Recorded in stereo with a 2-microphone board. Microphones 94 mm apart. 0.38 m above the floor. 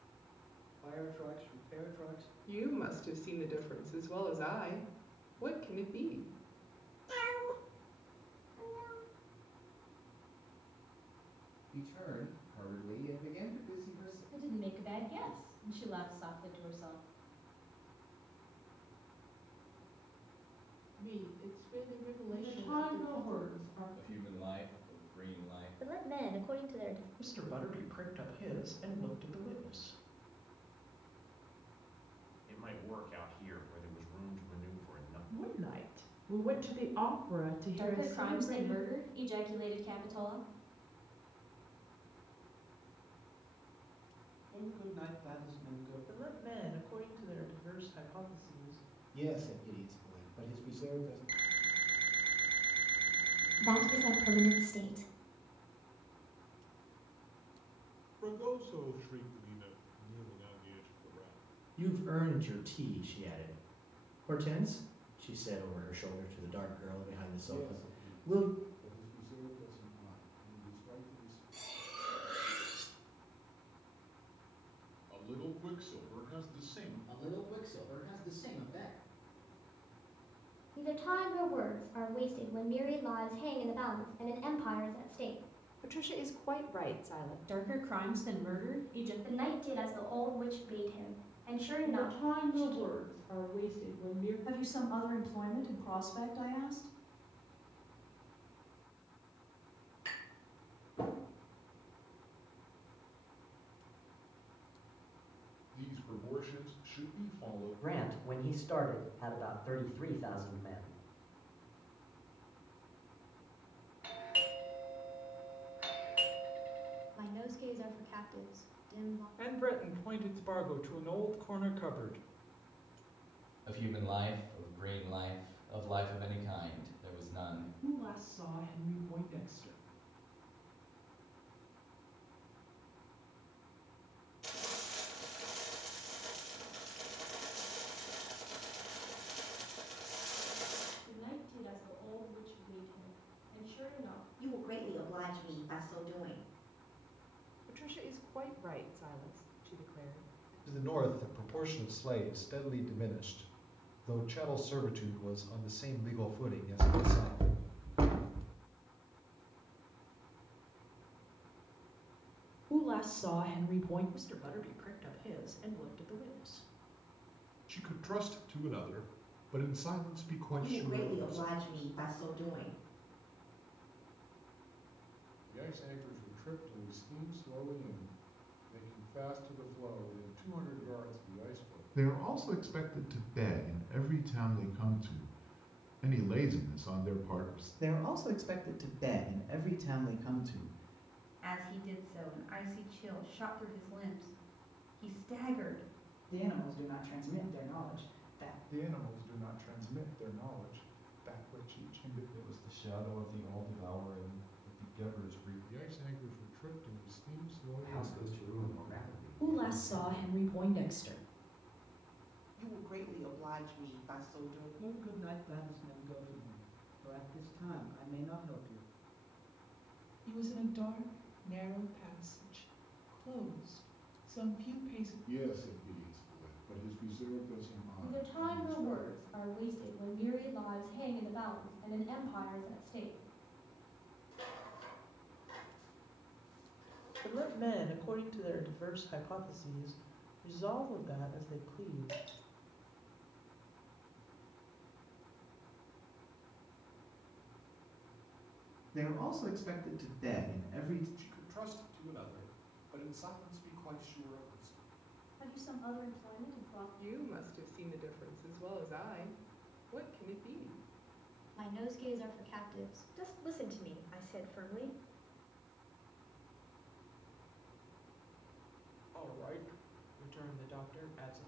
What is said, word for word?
Fire trucks, repair trucks. You must have seen the difference as well as I. What can it be? He turned hurriedly and began to busy herself. I didn't make a bad guess. And she laughed softly to herself. Me, it's been a revelation. The cardinal words are of human life, of green life. But let men, according to their... Mister Butterby pricked up his and looked at the witness. It might work out here where there was room to maneuver enough. One night, we went to the opera to hear a crimes than murder, ejaculated Capitola. Oh, good night, that is no good. But let men, according to their diverse hypotheses... Yes, said Gideon's boy, but his reserve doesn't... That is our permanent state. Fragoso, shrieked Lena, kneeling on the edge of the raft. You've earned your tea, she added. Hortense, she said over her shoulder to the dark girl behind the sofa. Yes, will... But his reserve doesn't mind. He was right to this... A little quicksilver has the same... A little quicksilver has the same effect. Neither time nor words are wasted when myriad lives hang in the balance and an empire is at stake. Patricia is quite right, Silas. Darker crimes than murder? Egypt. The knight did as the old witch bade him, and sure enough... The time nor words are wasted when myriad... Have you some other employment in prospect, I asked? These proportions should be followed. Grant, when he started, had about thirty-three thousand men. My nosegays are for captives. Dim... And Breton pointed Spargo to an old corner cupboard. Of human life, of green life, of life of any kind, there was none. Who last saw Henry Poindexter? As the old witch bade him, and sure enough... You will greatly oblige me by so doing. Patricia is quite right, Silas, she declared. To the north, the proportion of slaves steadily diminished, though chattel servitude was on the same legal footing as in the south. Who last saw Henry Point? Mister Butterby pricked up his and looked at the witness. She could trust to another, but in silence be quite sure. You greatly oblige me by so doing. The ice anchors were tripped and we steamed slowly in, making fast to the floe within two hundred yards of the ice foot. They are also expected to beg in every town they come to. Any laziness on their part. They are also expected to beg in every town they come to. As he did so, an icy chill shot through his limbs. He staggered. The animals do not transmit their knowledge. That the animals do not transmit their knowledge, that which each individual... It was the shadow of the all-devouring that the Gevers breathed. The ice anchors were tripped and we steamed slowly. The house goes to ruin more rapidly. Who last saw Henry Poindexter? You will greatly oblige me by so doing. Well, good night, Gladys, men go to him, for at this time I may not help you. He was in a dark, narrow passage, closed, some few paces... Yes, said Gideon's boy, but his reserve doesn't mind. Neither time nor words are wasted when myriad lives hang in the balance and an empire is at stake. But let men, according to their diverse hypotheses, resolve with that as they please. They are also expected to beg in every... She could trust to another, but in silence be quite sure of herself. Have you some other employment in prospect? You must have seen the difference as well as I. What can it be? My nosegays are for captives. Just listen to me, I said firmly. All right, returned the doctor absently.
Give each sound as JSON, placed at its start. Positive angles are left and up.
{"t": 0.8, "sound": "a man speaking", "side_deg": -5, "distance_m": 1.5}
{"t": 2.5, "sound": "a woman speaking", "side_deg": 30, "distance_m": 0.9}
{"t": 7.1, "sound": "a cat meowing", "side_deg": 0, "distance_m": 3.5}
{"t": 11.7, "sound": "a man speaking", "side_deg": 50, "distance_m": 2.5}
{"t": 14.3, "sound": "a woman speaking", "side_deg": -15, "distance_m": 2.5}
{"t": 21.0, "sound": "a woman speaking", "side_deg": -30, "distance_m": 1.4}
{"t": 22.3, "sound": "a woman speaking", "side_deg": 60, "distance_m": 3.0}
{"t": 23.9, "sound": "a man speaking", "side_deg": 15, "distance_m": 3.5}
{"t": 25.8, "sound": "a woman speaking", "side_deg": -20, "distance_m": 0.9}
{"t": 27.2, "sound": "a woman speaking", "side_deg": -5, "distance_m": 2.0}
{"t": 32.5, "sound": "a man speaking", "side_deg": 5, "distance_m": 1.5}
{"t": 35.3, "sound": "a woman speaking", "side_deg": -25, "distance_m": 1.3}
{"t": 37.8, "sound": "a woman speaking", "side_deg": -55, "distance_m": 1.6}
{"t": 44.5, "sound": "a man speaking", "side_deg": -10, "distance_m": 3.0}
{"t": 46.1, "sound": "a woman speaking", "side_deg": -20, "distance_m": 1.3}
{"t": 49.1, "sound": "a man speaking", "side_deg": 5, "distance_m": 2.0}
{"t": 51.3, "sound": "an alarm clock", "side_deg": -60, "distance_m": 1.2}
{"t": 53.6, "sound": "a woman speaking", "side_deg": 10, "distance_m": 1.4}
{"t": 58.2, "sound": "a man speaking", "side_deg": -25, "distance_m": 0.8}
{"t": 61.8, "sound": "a man speaking", "side_deg": -25, "distance_m": 1.1}
{"t": 67.5, "sound": "a man speaking", "side_deg": 35, "distance_m": 3.5}
{"t": 71.5, "sound": "cutlery clinking", "side_deg": 0, "distance_m": 2.5}
{"t": 75.1, "sound": "a man speaking", "side_deg": -10, "distance_m": 1.4}
{"t": 77.1, "sound": "a man speaking", "side_deg": 55, "distance_m": 4.0}
{"t": 80.8, "sound": "a woman speaking", "side_deg": 15, "distance_m": 1.2}
{"t": 85.8, "sound": "a woman speaking", "side_deg": 30, "distance_m": 0.9}
{"t": 87.5, "sound": "a woman speaking", "side_deg": -30, "distance_m": 1.4}
{"t": 89.2, "sound": "a woman speaking", "side_deg": -15, "distance_m": 3.0}
{"t": 91.8, "sound": "a woman speaking", "side_deg": 35, "distance_m": 1.2}
{"t": 94.5, "sound": "a woman speaking", "side_deg": 50, "distance_m": 2.0}
{"t": 100.0, "sound": "tapping", "side_deg": 65, "distance_m": 3.5}
{"t": 105.7, "sound": "a man speaking", "side_deg": 40, "distance_m": 1.6}
{"t": 107.8, "sound": "a man speaking", "side_deg": 30, "distance_m": 1.4}
{"t": 114.0, "sound": "a doorbell", "side_deg": -20, "distance_m": 1.9}
{"t": 117.2, "sound": "a woman speaking", "side_deg": -35, "distance_m": 1.0}
{"t": 119.4, "sound": "a man speaking", "side_deg": 20, "distance_m": 0.8}
{"t": 123.7, "sound": "a man speaking", "side_deg": -55, "distance_m": 1.7}
{"t": 127.8, "sound": "a woman speaking", "side_deg": -15, "distance_m": 4.0}
{"t": 134.4, "sound": "frying", "side_deg": 0, "distance_m": 2.5}
{"t": 141.1, "sound": "a woman speaking", "side_deg": 70, "distance_m": 2.5}
{"t": 144.4, "sound": "a woman speaking", "side_deg": 50, "distance_m": 4.0}
{"t": 147.7, "sound": "a woman speaking", "side_deg": -20, "distance_m": 0.9}
{"t": 150.7, "sound": "a man speaking", "side_deg": 15, "distance_m": 1.0}
{"t": 156.8, "sound": "a thud", "side_deg": -75, "distance_m": 0.8}
{"t": 162.7, "sound": "a woman speaking", "side_deg": 10, "distance_m": 0.8}
{"t": 164.1, "sound": "a woman speaking", "side_deg": -5, "distance_m": 1.3}
{"t": 167.7, "sound": "a man speaking", "side_deg": -5, "distance_m": 1.1}
{"t": 170.6, "sound": "a woman speaking", "side_deg": 50, "distance_m": 3.0}
{"t": 175.5, "sound": "a man speaking", "side_deg": -35, "distance_m": 1.1}
{"t": 181.9, "sound": "a man speaking", "side_deg": -15, "distance_m": 1.0}
{"t": 187.8, "sound": "a man speaking", "side_deg": -45, "distance_m": 1.1}
{"t": 191.4, "sound": "a woman speaking", "side_deg": -10, "distance_m": 1.5}
{"t": 196.3, "sound": "a man speaking", "side_deg": 55, "distance_m": 3.5}
{"t": 198.7, "sound": "a man speaking", "side_deg": -30, "distance_m": 1.3}
{"t": 202.3, "sound": "a man speaking", "side_deg": -40, "distance_m": 2.0}
{"t": 205.7, "sound": "a man speaking", "side_deg": 10, "distance_m": 1.1}
{"t": 207.8, "sound": "a man speaking", "side_deg": 45, "distance_m": 4.0}
{"t": 209.4, "sound": "a woman speaking", "side_deg": 50, "distance_m": 1.5}
{"t": 212.6, "sound": "a woman speaking", "side_deg": -40, "distance_m": 1.5}
{"t": 214.8, "sound": "a man speaking", "side_deg": -20, "distance_m": 3.5}
{"t": 220.3, "sound": "a woman speaking", "side_deg": 10, "distance_m": 1.4}
{"t": 225.3, "sound": "a man speaking", "side_deg": 20, "distance_m": 3.0}
{"t": 228.0, "sound": "a woman speaking", "side_deg": 60, "distance_m": 2.5}
{"t": 234.3, "sound": "a rattle", "side_deg": 70, "distance_m": 3.0}
{"t": 237.2, "sound": "a woman speaking", "side_deg": 30, "distance_m": 0.9}
{"t": 242.1, "sound": "dripping", "side_deg": 80, "distance_m": 3.0}
{"t": 248.9, "sound": "a man speaking", "side_deg": -5, "distance_m": 2.5}
{"t": 251.2, "sound": "a man speaking", "side_deg": -40, "distance_m": 1.6}
{"t": 255.4, "sound": "a woman speaking", "side_deg": 55, "distance_m": 2.0}
{"t": 257.0, "sound": "a woman speaking", "side_deg": -25, "distance_m": 0.9}
{"t": 261.6, "sound": "a woman speaking", "side_deg": 0, "distance_m": 1.2}
{"t": 263.2, "sound": "a woman speaking", "side_deg": 15, "distance_m": 0.8}
{"t": 269.1, "sound": "a woman speaking", "side_deg": 20, "distance_m": 1.1}